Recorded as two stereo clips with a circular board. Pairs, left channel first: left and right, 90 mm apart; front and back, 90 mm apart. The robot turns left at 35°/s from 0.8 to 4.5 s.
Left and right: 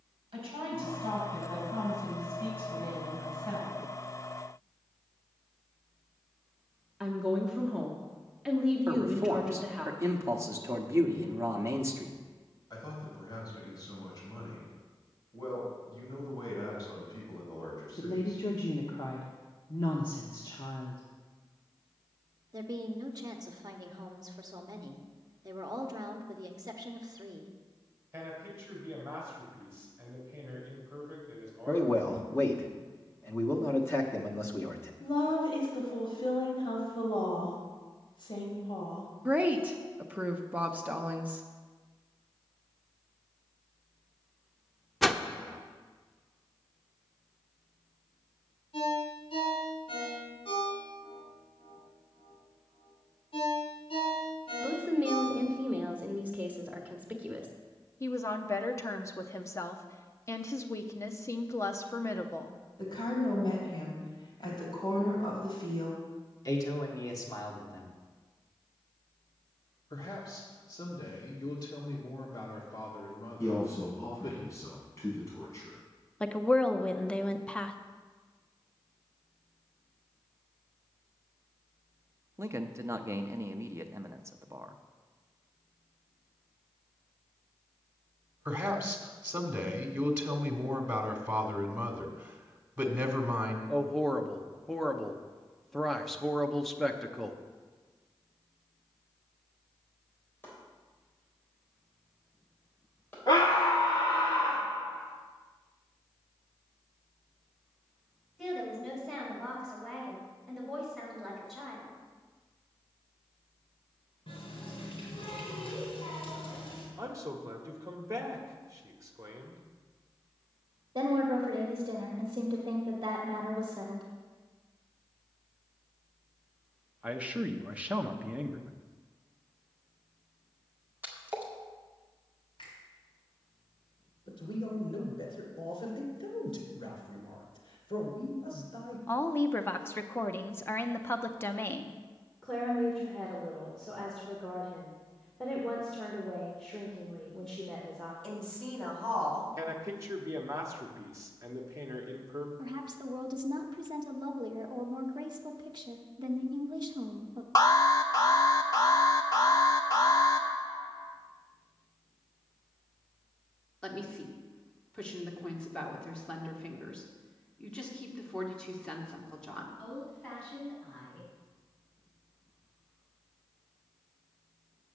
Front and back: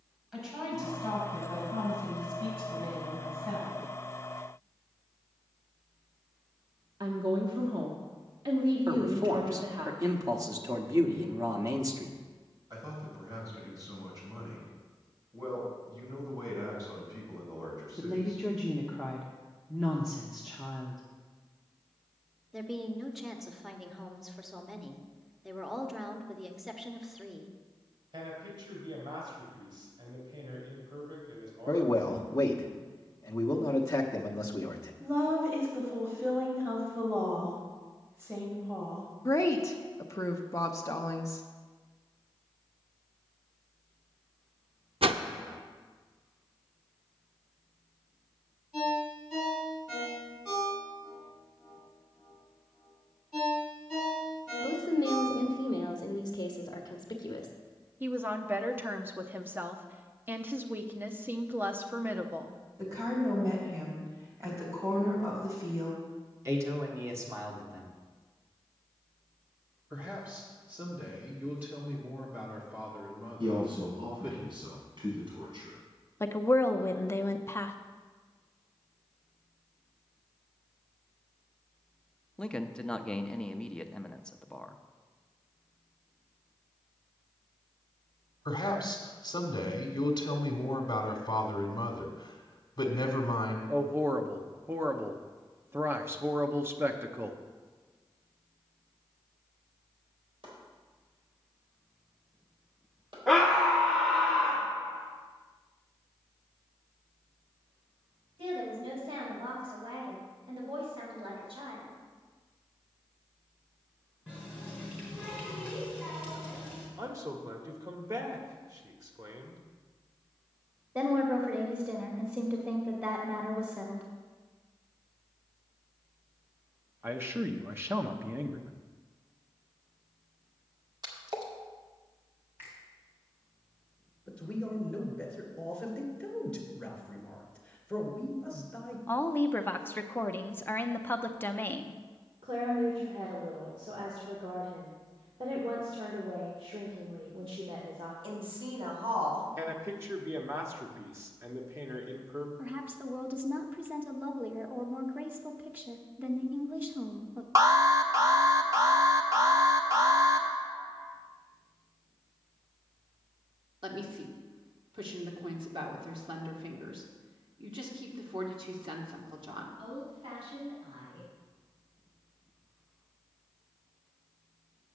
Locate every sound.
0.3 s a woman speaking: 95° right, 5 m; by 3.8 s 160° left, 5 m
7.0 s a woman speaking: 170° right, 0.9 m
8.9 s a man speaking: 140° right, 1.1 m
12.7 s a man speaking: 135° left, 4 m
18.0 s a woman speaking: 95° left, 1.0 m
22.5 s a woman speaking: 95° right, 1.1 m
28.1 s a man speaking: 155° right, 3 m
31.7 s a man speaking: 40° left, 1.0 m
35.0 s a woman speaking: 115° left, 3 m
39.2 s a woman speaking: 30° right, 0.7 m
45.0 s a whoosh: straight behind, 0.6 m
48.7 s a ringtone: 95° left, 4 m
54.6 s a woman speaking: 20° right, 1.4 m
58.0 s a woman speaking: 125° left, 0.7 m
62.8 s a woman speaking: 125° left, 3.5 m
66.5 s a man speaking: 130° left, 1.6 m
69.9 s a man speaking: 110° left, 1.5 m
73.4 s a man speaking: 145° left, 5 m
76.2 s a woman speaking: 25° left, 0.6 m
82.4 s a man speaking: 75° right, 0.6 m
88.5 s a man speaking: 30° right, 1.3 m
93.7 s a man speaking: 175° left, 0.7 m
100.4 s chopping: 155° left, 3.5 m
103.3 s a scream: 90° left, 1.8 m
108.4 s a woman speaking: straight behind, 4 m
114.3 s a running tap: 100° left, 4 m
117.0 s a man speaking: 140° right, 1.5 m
121.0 s a woman speaking: 120° right, 1.2 m
127.0 s a man speaking: 150° right, 0.7 m
131.0 s a splash: 155° right, 1.5 m
132.6 s a finger snap: 110° left, 3.5 m
134.3 s a man speaking: 80° left, 3 m
139.1 s a woman speaking: 50° left, 0.6 m
142.4 s a woman speaking: 175° left, 1.6 m
148.2 s a woman speaking: 170° left, 3 m
149.6 s a man speaking: 130° right, 1.3 m
152.6 s a woman speaking: 115° right, 1.0 m
157.6 s an alarm: 130° left, 0.8 m
163.8 s a woman speaking: 170° left, 1.3 m
169.8 s a woman speaking: 165° left, 5 m